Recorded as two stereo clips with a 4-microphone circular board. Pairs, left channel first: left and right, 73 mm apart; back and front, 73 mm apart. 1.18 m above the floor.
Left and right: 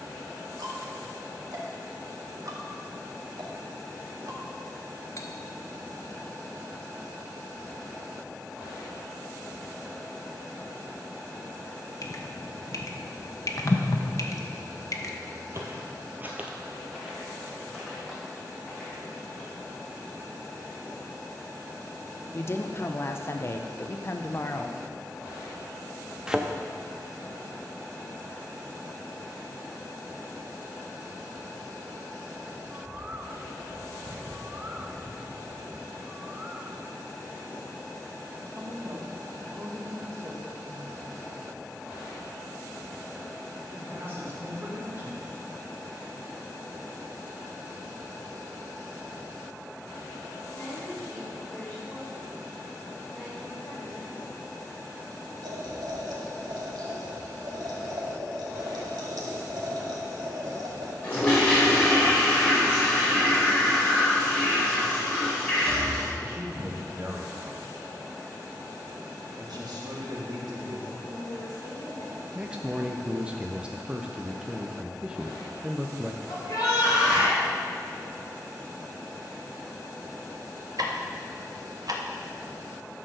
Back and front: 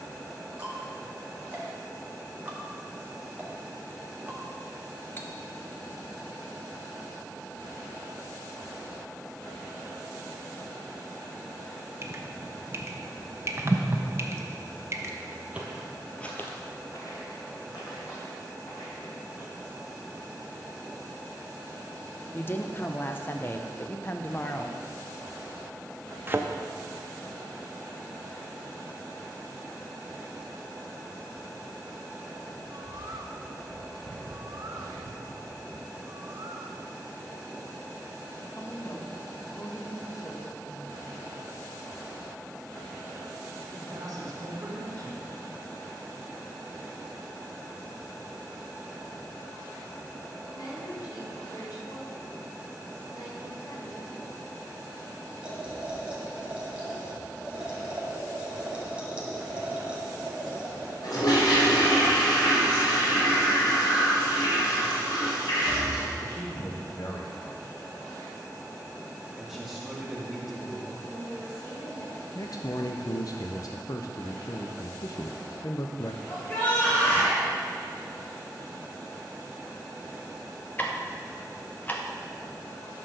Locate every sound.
0.6 s ticking: 65° right, 1.6 m
5.2 s cutlery clinking: 125° left, 0.9 m
12.0 s dripping: 50° left, 0.8 m
15.5 s footsteps: 60° right, 1.6 m; by 19.5 s 165° left, 5 m
22.3 s a woman speaking: 130° left, 0.7 m
26.3 s a thud: 20° right, 0.6 m
32.6 s a bird: 25° right, 0.6 m
38.4 s a woman speaking: 135° right, 1.3 m
43.7 s a man speaking: 30° right, 3 m
50.5 s a woman speaking: 155° left, 4 m
55.4 s boiling: 75° right, 1.8 m
61.0 s a toilet flushing: 155° left, 4 m
66.2 s a man speaking: 150° right, 1.1 m
69.4 s a man speaking: 85° right, 2.5 m
71.0 s a woman speaking: 125° left, 4 m
72.3 s a man speaking: 160° right, 0.5 m
76.3 s a shout: 115° left, 3.5 m
80.8 s ticking: 115° right, 0.9 m